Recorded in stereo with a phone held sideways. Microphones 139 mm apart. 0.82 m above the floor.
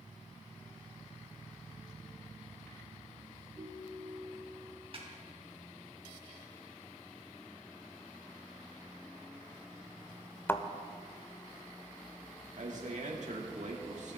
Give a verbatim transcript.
As they enter, Blake will see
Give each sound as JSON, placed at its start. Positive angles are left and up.
{"t": 3.5, "sound": "a ringtone", "side_deg": 20, "distance_m": 4.0}
{"t": 4.9, "sound": "a snare drum", "side_deg": -45, "distance_m": 2.5}
{"t": 10.5, "sound": "a thud", "side_deg": 15, "distance_m": 0.7}
{"t": 12.6, "sound": "a man speaking", "side_deg": -60, "distance_m": 2.0}